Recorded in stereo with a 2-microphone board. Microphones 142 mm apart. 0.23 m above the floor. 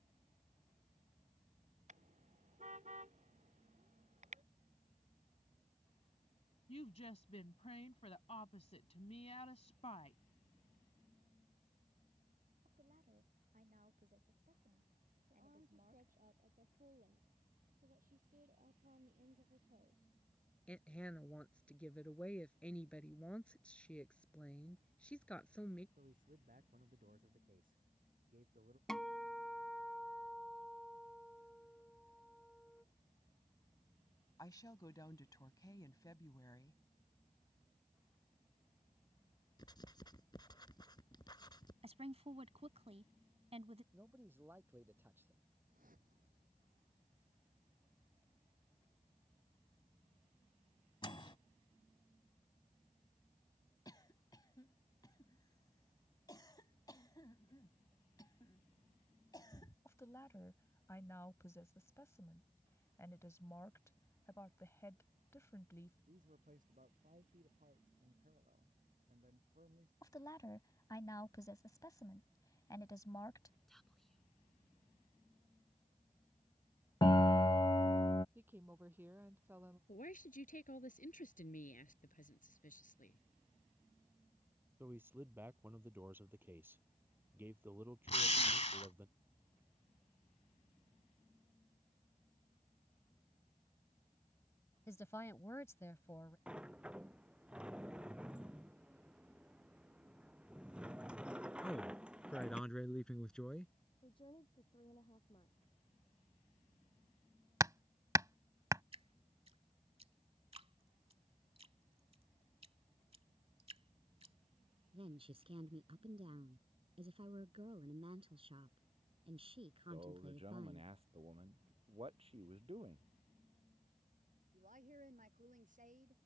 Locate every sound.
1.9 s a car horn: 60° right (ahead or behind); by 4.4 s 55° right (ahead or behind)
6.7 s a woman speaking: 50° left (ahead or behind)
12.7 s a woman speaking: 65° right (ahead or behind)
15.3 s a woman speaking: 80° right
20.7 s a woman speaking: 10° left (ahead or behind)
26.0 s a man speaking: 75° right (ahead or behind)
28.9 s a guitar: 5° left (ahead or behind)
34.4 s a woman speaking: 25° left (ahead or behind)
39.6 s writing: 30° left (ahead or behind)
41.8 s a woman speaking: 45° right (ahead or behind)
43.9 s a man speaking: 15° right (ahead or behind)
45.7 s a whoosh: 80° right
51.0 s a microwave: 35° left (ahead or behind)
53.9 s a cough: 30° left (ahead or behind)
59.9 s a woman speaking: 20° left (ahead or behind)
66.1 s a man speaking: 70° right (ahead or behind)
70.0 s a woman speaking: 25° left (ahead or behind)
73.7 s whispering: centre (ahead or behind)
77.0 s a piano: 30° left (ahead or behind)
78.3 s a woman speaking: 15° right (ahead or behind)
79.9 s a woman speaking: 75° left (ahead or behind)
84.8 s a man speaking: 15° right (ahead or behind)
88.1 s a drill: 50° left (ahead or behind)
94.9 s a woman speaking: 20° left (ahead or behind)
96.5 s a sliding door: 5° right (ahead or behind)
101.6 s a man speaking: 5° left (ahead or behind)
104.0 s a woman speaking: 35° left (ahead or behind)
107.6 s hammering: 25° right (ahead or behind)
108.9 s dripping: 45° right (ahead or behind)
114.9 s a woman speaking: 40° right (ahead or behind)
119.9 s a man speaking: 45° right (ahead or behind)
124.5 s a woman speaking: 65° right (ahead or behind)